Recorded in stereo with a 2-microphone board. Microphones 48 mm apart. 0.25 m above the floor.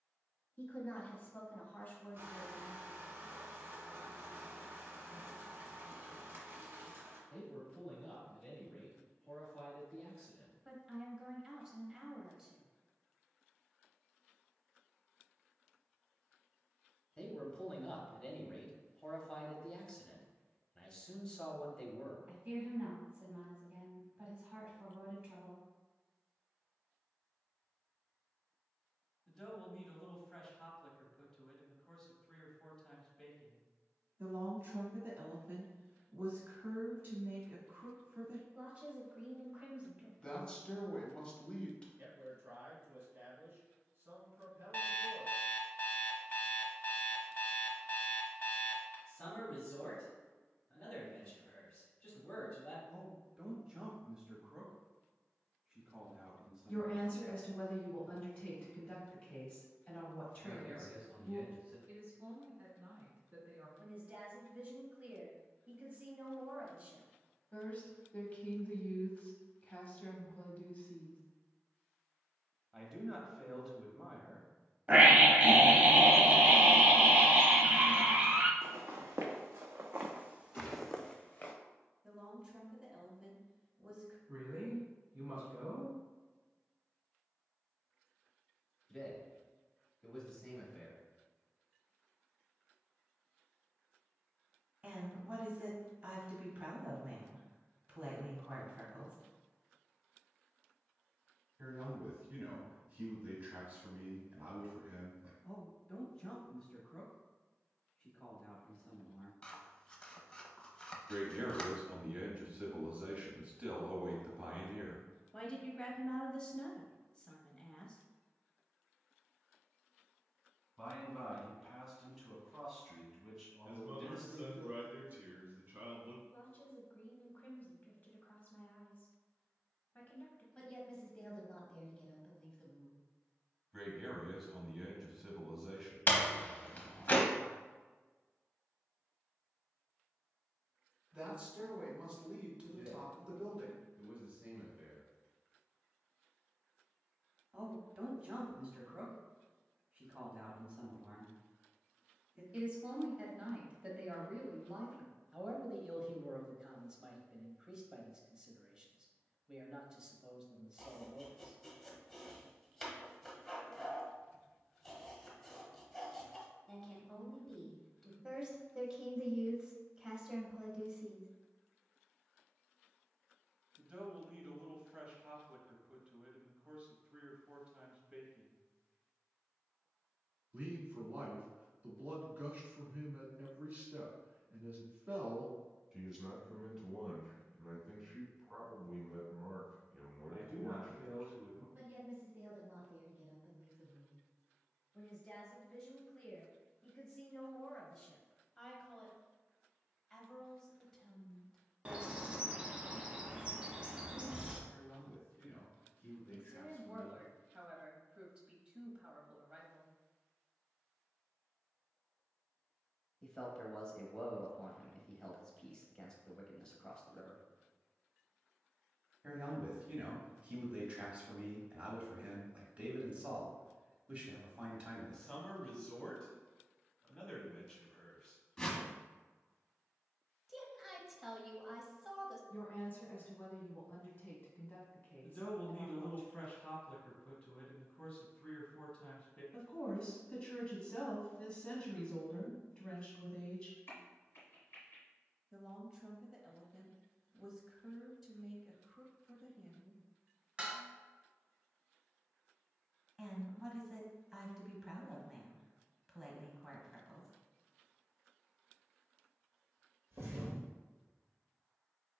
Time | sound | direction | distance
0.6 | a woman speaking | 40° left (ahead or behind) | 1.5 m
2.2 | crushing | 50° right (ahead or behind) | 1.3 m
7.3 | a man speaking | 25° left (ahead or behind) | 1.5 m
10.7 | a woman speaking | 20° right (ahead or behind) | 0.9 m
17.2 | a man speaking | 20° left (ahead or behind) | 1.1 m
22.3 | a woman speaking | 40° right (ahead or behind) | 1.9 m
29.3 | a man speaking | 15° left (ahead or behind) | 1.3 m
34.2 | a woman speaking | 45° right (ahead or behind) | 1.8 m
38.5 | a woman speaking | 30° right (ahead or behind) | 1.7 m
40.2 | a woman speaking | 20° left (ahead or behind) | 1.0 m
42.0 | a man speaking | 50° right (ahead or behind) | 1.7 m
44.7 | an alarm clock | 40° left (ahead or behind) | 0.7 m
49.1 | a man speaking | 35° left (ahead or behind) | 1.7 m
52.9 | a man speaking | 15° right (ahead or behind) | 1.0 m
56.7 | a woman speaking | 30° left (ahead or behind) | 1.6 m
60.4 | a man speaking | 30° right (ahead or behind) | 1.6 m
61.9 | a woman speaking | 50° right (ahead or behind) | 1.9 m
63.8 | a woman speaking | 35° right (ahead or behind) | 1.3 m
67.5 | a woman speaking | 35° left (ahead or behind) | 1.1 m
72.7 | a man speaking | 15° right (ahead or behind) | 0.9 m
74.9 | a scream | 30° right (ahead or behind) | 1.0 m
78.6 | footsteps | 80° right | 1.6 m
80.5 | a gunshot | 45° left (ahead or behind) | 1.3 m
82.0 | a woman speaking | 25° right (ahead or behind) | 1.6 m
84.3 | a man speaking | 50° right (ahead or behind) | 1.9 m
88.9 | a man speaking | 15° left (ahead or behind) | 1.5 m
94.8 | a woman speaking | 35° right (ahead or behind) | 2 m
101.6 | a man speaking | 35° right (ahead or behind) | 1.7 m
105.4 | a man speaking | 25° left (ahead or behind) | 1.0 m
109.4 | scissors | 20° left (ahead or behind) | 0.6 m
111.1 | a man speaking | 30° right (ahead or behind) | 1.1 m
115.3 | a woman speaking | 20° left (ahead or behind) | 1.0 m
120.8 | a man speaking | centre (ahead or behind) | 1.7 m
123.7 | a man speaking | 45° right (ahead or behind) | 1.7 m
126.3 | a woman speaking | 40° left (ahead or behind) | 1.3 m
130.6 | a woman speaking | 20° left (ahead or behind) | 1.3 m
133.7 | a man speaking | 5° right (ahead or behind) | 1.4 m
136.1 | a door slam | 40° left (ahead or behind) | 0.9 m
141.1 | a woman speaking | 20° right (ahead or behind) | 1.4 m
142.7 | a man speaking | 30° right (ahead or behind) | 1.9 m
147.5 | a man speaking | 30° right (ahead or behind) | 1.2 m
152.5 | a woman speaking | 30° right (ahead or behind) | 1.1 m
155.3 | a man speaking | 15° right (ahead or behind) | 0.9 m
160.8 | chopping | 5° left (ahead or behind) | 1.2 m
166.7 | a woman speaking | 5° left (ahead or behind) | 1.0 m
168.2 | a woman speaking | 20° right (ahead or behind) | 1.0 m
173.8 | a man speaking | 25° right (ahead or behind) | 1.0 m
180.5 | a man speaking | 45° right (ahead or behind) | 1.8 m
185.9 | a man speaking | 10° right (ahead or behind) | 1.7 m
190.3 | a man speaking | 45° right (ahead or behind) | 1.8 m
191.7 | a woman speaking | 40° right (ahead or behind) | 1.8 m
194.9 | a woman speaking | 20° left (ahead or behind) | 1.5 m
198.6 | a woman speaking | 10° left (ahead or behind) | 1.0 m
201.8 | a bird | 30° right (ahead or behind) | 0.8 m
204.7 | a man speaking | 40° left (ahead or behind) | 2 m
206.3 | a woman speaking | 25° right (ahead or behind) | 1.1 m
213.2 | a man speaking | 20° left (ahead or behind) | 1.1 m
219.2 | a man speaking | 30° right (ahead or behind) | 1.4 m
225.1 | a man speaking | 20° left (ahead or behind) | 1.8 m
228.6 | a whoosh | 20° left (ahead or behind) | 0.8 m
230.5 | a woman speaking | 5° right (ahead or behind) | 0.9 m
232.5 | a woman speaking | 40° left (ahead or behind) | 1.8 m
235.2 | a man speaking | 25° left (ahead or behind) | 2 m
239.5 | a woman speaking | 25° left (ahead or behind) | 1.7 m
243.9 | a crack | 55° left (ahead or behind) | 1.5 m
245.5 | a woman speaking | 10° right (ahead or behind) | 1.0 m
250.6 | dishes clattering | 25° right (ahead or behind) | 1.3 m
253.2 | a woman speaking | 5° right (ahead or behind) | 1.4 m
260.1 | a thud | 65° right (ahead or behind) | 2 m